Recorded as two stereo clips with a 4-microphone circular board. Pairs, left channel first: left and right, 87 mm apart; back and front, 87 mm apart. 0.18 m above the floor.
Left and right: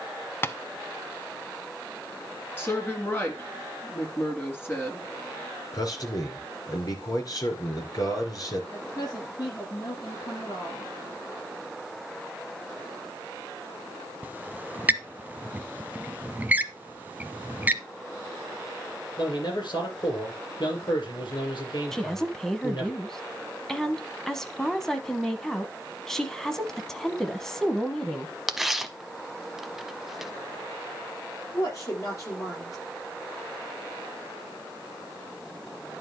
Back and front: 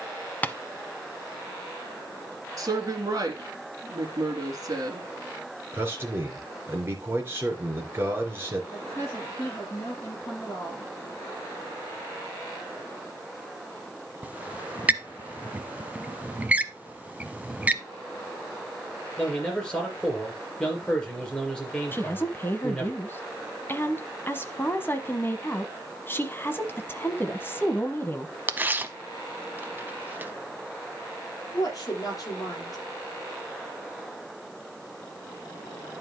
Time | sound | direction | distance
0.4 | tapping | 130° left | 0.6 m
2.6 | a woman speaking | 30° left | 3 m
5.7 | a man speaking | 60° left | 3 m
8.7 | a woman speaking | 130° left | 7.5 m
14.2 | a squeak | 50° right | 0.7 m
19.2 | a man speaking | 105° left | 4.5 m
21.9 | a woman speaking | 170° left | 1.1 m
28.5 | tearing paper | 10° right | 0.7 m
31.5 | a woman speaking | 140° left | 4.5 m